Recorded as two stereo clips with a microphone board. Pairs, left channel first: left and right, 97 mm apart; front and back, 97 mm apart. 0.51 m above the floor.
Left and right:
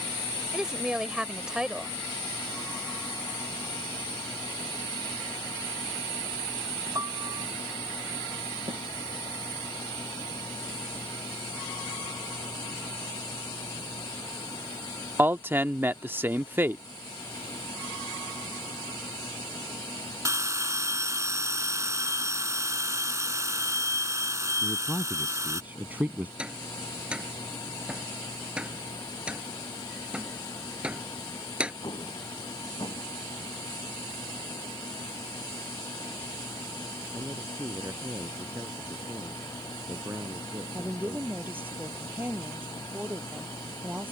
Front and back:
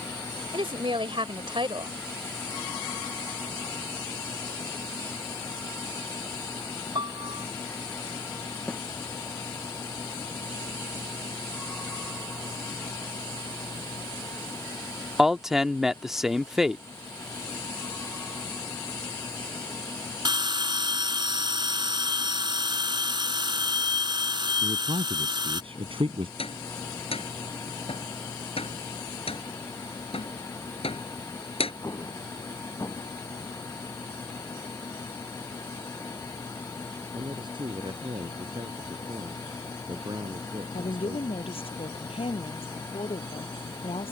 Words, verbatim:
It isn't merely having a title. All ten met the same fate. We apply to this speech a treat with I noticed too that our hands were delicately formed. They're brown and thick. Having given notice to their companions, I ordered them, and also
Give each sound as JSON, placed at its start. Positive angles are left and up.
{"t": 0.5, "sound": "a woman speaking", "azimuth_deg": -170}
{"t": 7.0, "sound": "a piano", "azimuth_deg": -145}
{"t": 8.7, "sound": "a snare drum", "azimuth_deg": -75}
{"t": 15.2, "sound": "a man speaking", "azimuth_deg": -100}
{"t": 20.2, "sound": "a bell", "azimuth_deg": -145}
{"t": 24.6, "sound": "a man speaking", "azimuth_deg": -160}
{"t": 26.4, "sound": "tapping", "azimuth_deg": -10}
{"t": 31.8, "sound": "an explosion", "azimuth_deg": 55}
{"t": 37.1, "sound": "a man speaking", "azimuth_deg": -145}
{"t": 40.7, "sound": "a woman speaking", "azimuth_deg": -20}